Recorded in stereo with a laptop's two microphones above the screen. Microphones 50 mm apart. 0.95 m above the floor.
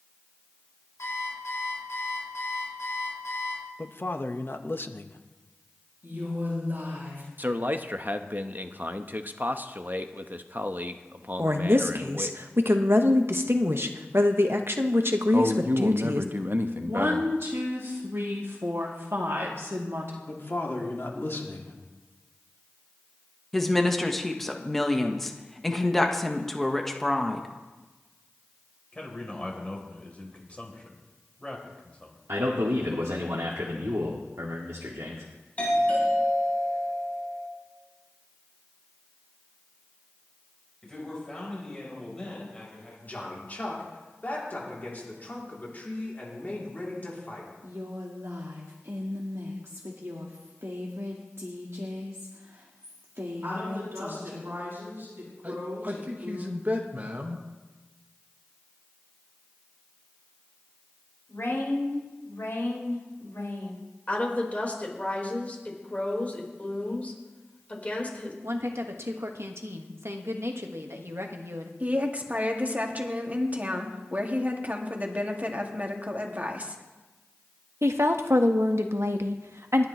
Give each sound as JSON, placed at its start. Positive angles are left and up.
{"t": 1.0, "sound": "an alarm clock", "side_deg": 75, "distance_m": 4.5}
{"t": 3.8, "sound": "a man speaking", "side_deg": 45, "distance_m": 1.1}
{"t": 6.0, "sound": "a woman speaking", "side_deg": -45, "distance_m": 6.5}
{"t": 7.4, "sound": "a man speaking", "side_deg": -40, "distance_m": 1.0}
{"t": 11.4, "sound": "a woman speaking", "side_deg": -50, "distance_m": 1.1}
{"t": 15.3, "sound": "a man speaking", "side_deg": -45, "distance_m": 0.8}
{"t": 16.9, "sound": "a woman speaking", "side_deg": -55, "distance_m": 2.0}
{"t": 20.3, "sound": "a man speaking", "side_deg": 55, "distance_m": 2.5}
{"t": 23.5, "sound": "a woman speaking", "side_deg": 5, "distance_m": 1.1}
{"t": 28.9, "sound": "a man speaking", "side_deg": 25, "distance_m": 3.5}
{"t": 32.3, "sound": "a man speaking", "side_deg": -75, "distance_m": 2.0}
{"t": 35.6, "sound": "a doorbell", "side_deg": 30, "distance_m": 8.0}
{"t": 40.8, "sound": "a man speaking", "side_deg": 15, "distance_m": 4.0}
{"t": 43.0, "sound": "a man speaking", "side_deg": 35, "distance_m": 3.0}
{"t": 47.6, "sound": "a woman speaking", "side_deg": -65, "distance_m": 1.5}
{"t": 53.4, "sound": "a woman speaking", "side_deg": -45, "distance_m": 7.0}
{"t": 55.4, "sound": "a man speaking", "side_deg": -35, "distance_m": 1.3}
{"t": 61.3, "sound": "a woman speaking", "side_deg": 65, "distance_m": 5.0}
{"t": 64.1, "sound": "a woman speaking", "side_deg": 30, "distance_m": 4.0}
{"t": 68.4, "sound": "a woman speaking", "side_deg": -60, "distance_m": 1.4}
{"t": 71.8, "sound": "a woman speaking", "side_deg": -30, "distance_m": 2.0}
{"t": 77.8, "sound": "a woman speaking", "side_deg": -60, "distance_m": 1.2}